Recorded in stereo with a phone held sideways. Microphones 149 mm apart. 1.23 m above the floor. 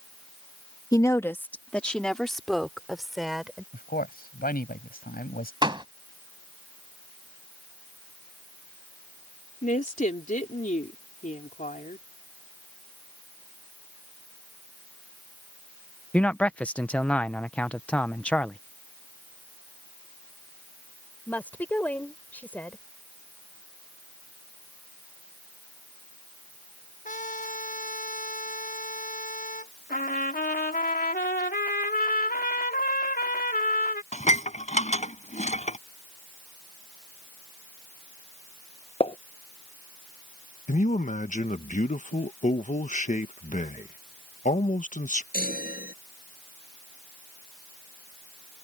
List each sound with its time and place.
0.9 s a woman speaking: 25° left (ahead or behind); by 3.6 s centre (ahead or behind)
3.7 s a man speaking: 85° left
5.6 s a gunshot: 30° right (ahead or behind)
9.6 s a woman speaking: 60° left (ahead or behind)
16.1 s a man speaking: 10° left (ahead or behind)
21.3 s a woman speaking: 10° left (ahead or behind)
27.1 s a trumpet: 60° left (ahead or behind)
29.9 s a trumpet: 85° left
34.1 s dishes clattering: 50° left (ahead or behind)
39.0 s a pop: 40° left (ahead or behind)
40.7 s a man speaking: 55° left (ahead or behind)
45.3 s a chime: 80° left